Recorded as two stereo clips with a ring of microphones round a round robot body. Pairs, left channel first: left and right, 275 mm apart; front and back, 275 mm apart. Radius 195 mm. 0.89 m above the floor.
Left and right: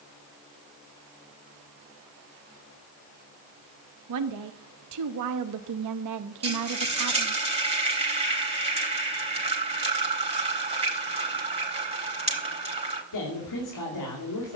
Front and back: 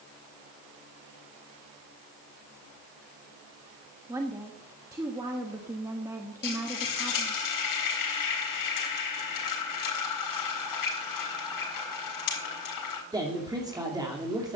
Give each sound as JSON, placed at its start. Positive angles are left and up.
{"t": 4.1, "sound": "a woman speaking", "azimuth_deg": -100, "distance_m": 0.8}
{"t": 6.4, "sound": "frying", "azimuth_deg": -20, "distance_m": 3.5}
{"t": 13.1, "sound": "a man speaking", "azimuth_deg": 105, "distance_m": 2.5}